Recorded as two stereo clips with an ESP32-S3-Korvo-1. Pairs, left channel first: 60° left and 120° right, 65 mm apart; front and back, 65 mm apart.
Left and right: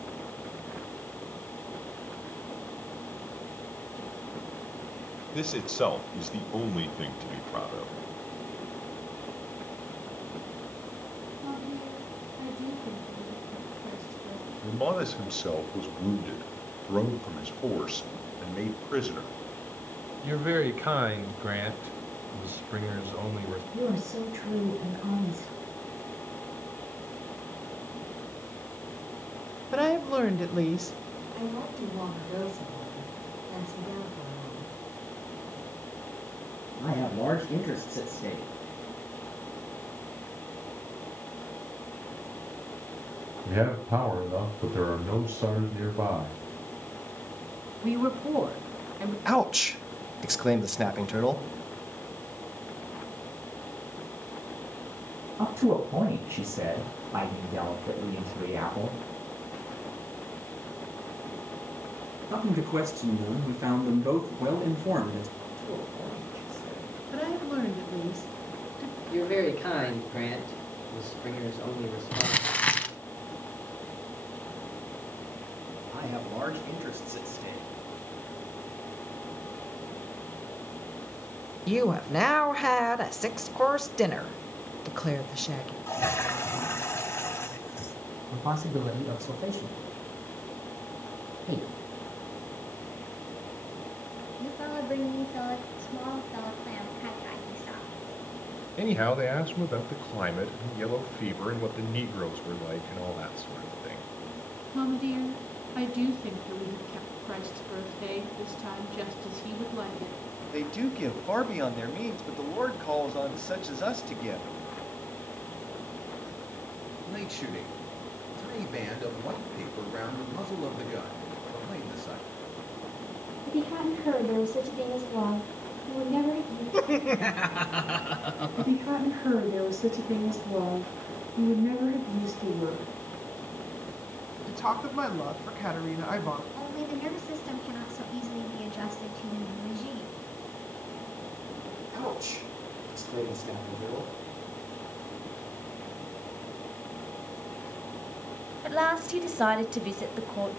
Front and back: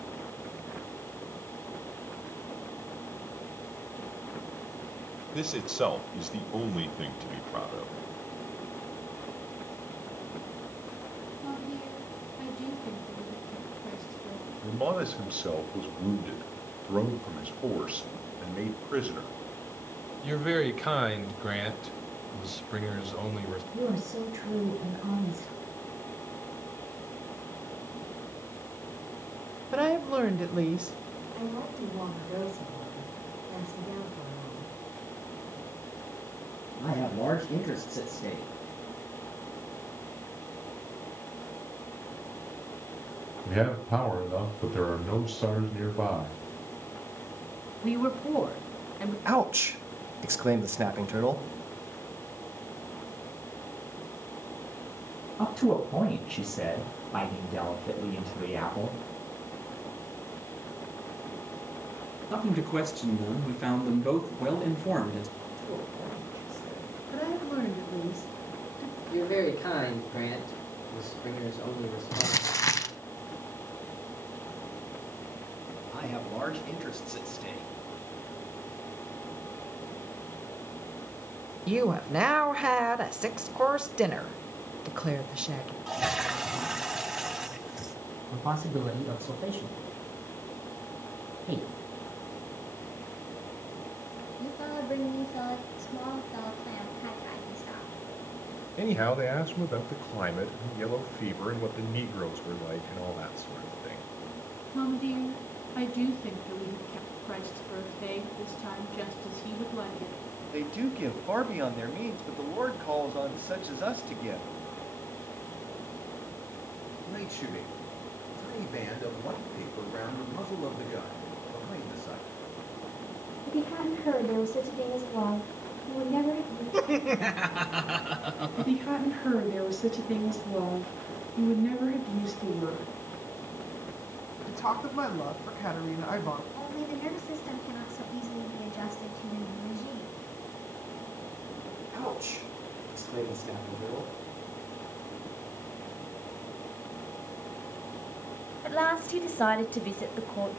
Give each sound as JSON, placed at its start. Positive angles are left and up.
{"t": 5.3, "sound": "a man speaking", "azimuth_deg": 115, "distance_m": 1.1}
{"t": 11.4, "sound": "a woman speaking", "azimuth_deg": -80, "distance_m": 5.5}
{"t": 14.6, "sound": "a man speaking", "azimuth_deg": 130, "distance_m": 1.5}
{"t": 20.2, "sound": "a man speaking", "azimuth_deg": -85, "distance_m": 1.4}
{"t": 23.7, "sound": "a woman speaking", "azimuth_deg": -155, "distance_m": 3.5}
{"t": 29.7, "sound": "a woman speaking", "azimuth_deg": 140, "distance_m": 1.1}
{"t": 31.3, "sound": "a woman speaking", "azimuth_deg": -155, "distance_m": 9.5}
{"t": 36.8, "sound": "a man speaking", "azimuth_deg": 20, "distance_m": 4.0}
{"t": 43.5, "sound": "a man speaking", "azimuth_deg": -90, "distance_m": 2.0}
{"t": 47.8, "sound": "a woman speaking", "azimuth_deg": -65, "distance_m": 2.5}
{"t": 49.2, "sound": "a man speaking", "azimuth_deg": 155, "distance_m": 1.3}
{"t": 55.4, "sound": "a man speaking", "azimuth_deg": -75, "distance_m": 3.5}
{"t": 62.3, "sound": "a man speaking", "azimuth_deg": -90, "distance_m": 4.0}
{"t": 65.4, "sound": "a man speaking", "azimuth_deg": -155, "distance_m": 8.0}
{"t": 67.1, "sound": "a woman speaking", "azimuth_deg": -20, "distance_m": 4.5}
{"t": 69.1, "sound": "a man speaking", "azimuth_deg": -5, "distance_m": 6.5}
{"t": 72.1, "sound": "crumpling", "azimuth_deg": -5, "distance_m": 1.0}
{"t": 75.9, "sound": "a man speaking", "azimuth_deg": -75, "distance_m": 4.0}
{"t": 81.7, "sound": "a woman speaking", "azimuth_deg": 135, "distance_m": 1.0}
{"t": 85.9, "sound": "a toilet flushing", "azimuth_deg": 100, "distance_m": 1.1}
{"t": 88.3, "sound": "a man speaking", "azimuth_deg": -135, "distance_m": 3.0}
{"t": 94.4, "sound": "a woman speaking", "azimuth_deg": -5, "distance_m": 4.5}
{"t": 98.8, "sound": "a man speaking", "azimuth_deg": 5, "distance_m": 1.4}
{"t": 104.7, "sound": "a woman speaking", "azimuth_deg": -55, "distance_m": 3.5}
{"t": 110.5, "sound": "a man speaking", "azimuth_deg": 130, "distance_m": 1.4}
{"t": 117.1, "sound": "a man speaking", "azimuth_deg": -35, "distance_m": 4.5}
{"t": 123.5, "sound": "a woman speaking", "azimuth_deg": -40, "distance_m": 7.5}
{"t": 126.7, "sound": "laughter", "azimuth_deg": 105, "distance_m": 0.9}
{"t": 128.6, "sound": "a woman speaking", "azimuth_deg": -90, "distance_m": 5.0}
{"t": 134.5, "sound": "a woman speaking", "azimuth_deg": -15, "distance_m": 2.0}
{"t": 136.6, "sound": "a woman speaking", "azimuth_deg": -20, "distance_m": 4.0}
{"t": 141.9, "sound": "a man speaking", "azimuth_deg": -140, "distance_m": 6.0}
{"t": 148.6, "sound": "a woman speaking", "azimuth_deg": -50, "distance_m": 1.3}